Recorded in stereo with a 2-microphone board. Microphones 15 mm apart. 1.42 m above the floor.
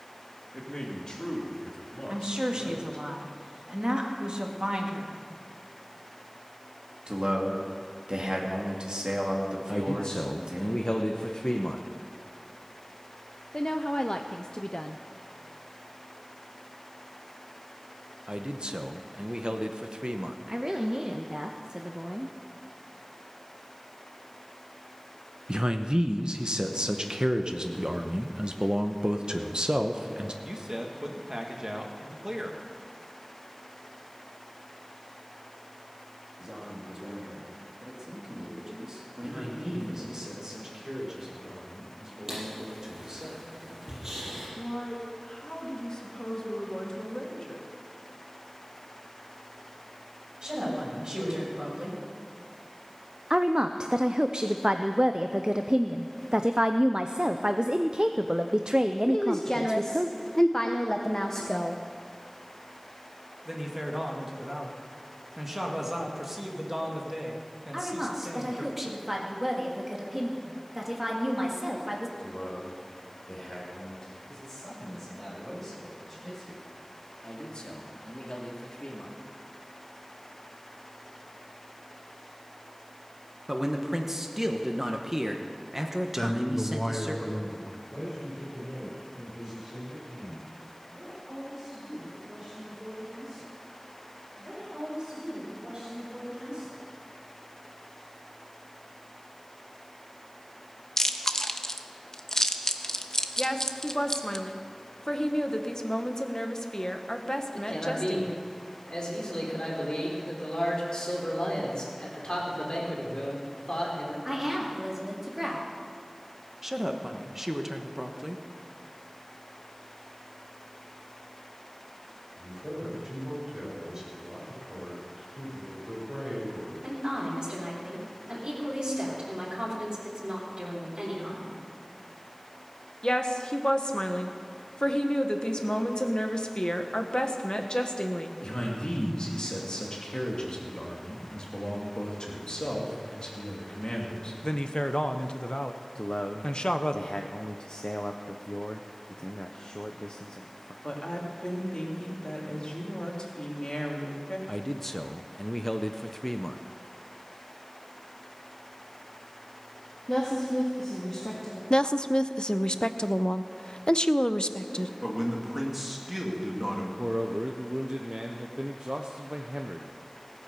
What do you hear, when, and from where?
0.5 s a man speaking: 40° left (ahead or behind), 2.5 m; by 3.0 s 60° left (ahead or behind), 3.5 m
2.1 s a woman speaking: 60° right (ahead or behind), 2.0 m
7.1 s a man speaking: 80° right, 2 m
9.7 s a man speaking: 85° left, 1.0 m
13.5 s a woman speaking: 60° left (ahead or behind), 0.6 m
18.3 s a man speaking: 85° right, 1.0 m
20.5 s a woman speaking: 40° right (ahead or behind), 0.9 m
25.5 s a man speaking: 65° right (ahead or behind), 0.8 m
30.4 s a man speaking: 40° right (ahead or behind), 1.9 m
36.4 s a man speaking: 45° right (ahead or behind), 3 m
39.2 s a man speaking: 45° right (ahead or behind), 4 m
42.3 s writing: 35° right (ahead or behind), 7 m
44.6 s a woman speaking: 55° left (ahead or behind), 2.5 m
50.4 s a woman speaking: 50° right (ahead or behind), 6 m
53.3 s a woman speaking: 65° right (ahead or behind), 0.5 m
59.1 s a woman speaking: 30° left (ahead or behind), 0.7 m
63.5 s a man speaking: 25° right (ahead or behind), 2 m
67.7 s a woman speaking: 20° right (ahead or behind), 2.5 m
72.2 s a man speaking: 30° left (ahead or behind), 4.5 m
74.2 s a man speaking: 5° left (ahead or behind), 7.5 m
77.2 s a man speaking: 60° left (ahead or behind), 2.5 m
83.5 s a man speaking: 20° right (ahead or behind), 1.1 m
86.2 s a man speaking: 20° left (ahead or behind), 1.7 m
87.9 s a man speaking: 10° right (ahead or behind), 7.5 m
90.9 s a woman speaking: 30° right (ahead or behind), 4 m
94.4 s a woman speaking: 70° right (ahead or behind), 4.5 m
101.0 s chewing: 30° left (ahead or behind), 0.8 m
103.4 s a woman speaking: 35° left (ahead or behind), 1.2 m
107.5 s a man speaking: 55° left (ahead or behind), 3.5 m
114.2 s a woman speaking: 25° right (ahead or behind), 3.5 m
116.6 s a woman speaking: 20° right (ahead or behind), 1.2 m
122.4 s a man speaking: 35° right (ahead or behind), 6 m
126.8 s a woman speaking: 70° right (ahead or behind), 3.5 m
133.0 s a woman speaking: 60° left (ahead or behind), 1.3 m
138.4 s a man speaking: 55° left (ahead or behind), 3 m
144.4 s a man speaking: 75° left (ahead or behind), 0.9 m
145.9 s a man speaking: 75° left (ahead or behind), 0.7 m
150.8 s a woman speaking: 70° left (ahead or behind), 2.5 m
154.5 s a man speaking: 15° left (ahead or behind), 0.6 m
160.1 s a woman speaking: 20° left (ahead or behind), 1.9 m
161.7 s a woman speaking: 65° left (ahead or behind), 0.5 m
165.0 s a man speaking: 15° right (ahead or behind), 2 m
167.0 s a man speaking: 65° right (ahead or behind), 0.8 m